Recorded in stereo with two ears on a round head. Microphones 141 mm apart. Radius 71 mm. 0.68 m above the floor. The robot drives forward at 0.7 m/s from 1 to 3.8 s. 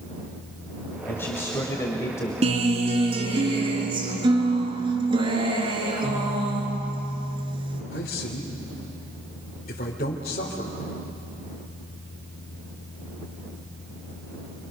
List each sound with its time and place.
1.1 s a man speaking: 15° left (ahead or behind), 3 m; by 2.3 s 20° left (ahead or behind), 2.5 m
2.4 s a guitar: 45° right (ahead or behind), 3 m; by 7.8 s 35° right (ahead or behind), 3.5 m
7.9 s a man speaking: 65° left (ahead or behind), 3 m